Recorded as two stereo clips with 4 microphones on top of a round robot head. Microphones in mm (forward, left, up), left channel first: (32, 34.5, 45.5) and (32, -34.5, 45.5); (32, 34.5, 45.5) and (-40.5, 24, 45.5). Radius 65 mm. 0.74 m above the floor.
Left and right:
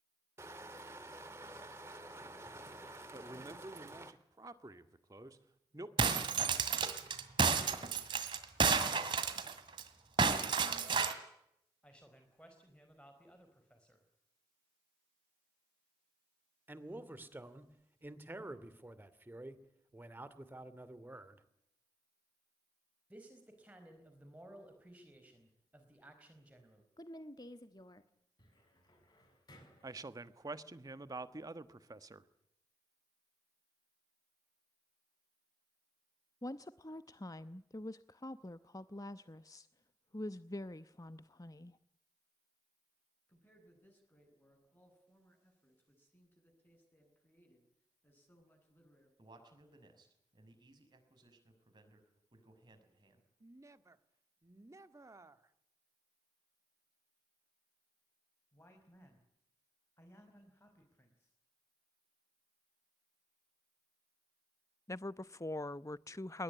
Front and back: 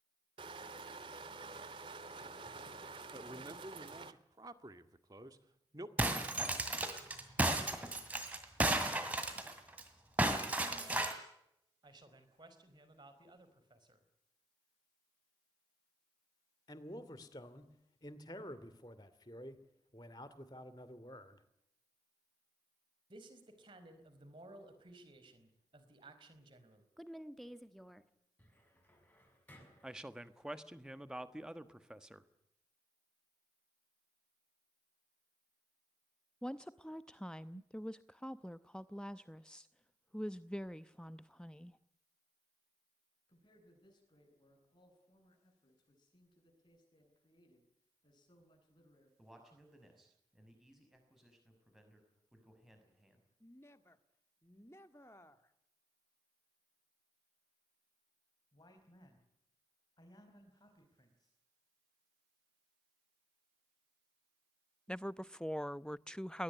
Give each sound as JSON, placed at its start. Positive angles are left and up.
{"t": 0.4, "sound": "crushing", "azimuth_deg": -150, "distance_m": 1.1}
{"t": 3.1, "sound": "a man speaking", "azimuth_deg": -130, "distance_m": 1.8}
{"t": 6.0, "sound": "breaking glass", "azimuth_deg": -95, "distance_m": 2.0}
{"t": 11.8, "sound": "a man speaking", "azimuth_deg": 165, "distance_m": 5.0}
{"t": 16.7, "sound": "a man speaking", "azimuth_deg": -30, "distance_m": 2.5}
{"t": 23.1, "sound": "a man speaking", "azimuth_deg": -165, "distance_m": 4.5}
{"t": 27.0, "sound": "a woman speaking", "azimuth_deg": 95, "distance_m": 1.3}
{"t": 28.4, "sound": "a cupboard door", "azimuth_deg": 75, "distance_m": 6.5}
{"t": 29.8, "sound": "a man speaking", "azimuth_deg": -95, "distance_m": 1.4}
{"t": 36.4, "sound": "a woman speaking", "azimuth_deg": 85, "distance_m": 0.7}
{"t": 43.3, "sound": "a man speaking", "azimuth_deg": 30, "distance_m": 9.5}
{"t": 49.2, "sound": "a man speaking", "azimuth_deg": -85, "distance_m": 6.0}
{"t": 53.4, "sound": "a woman speaking", "azimuth_deg": -50, "distance_m": 1.7}
{"t": 58.5, "sound": "a man speaking", "azimuth_deg": 35, "distance_m": 4.5}
{"t": 64.9, "sound": "a woman speaking", "azimuth_deg": 85, "distance_m": 0.6}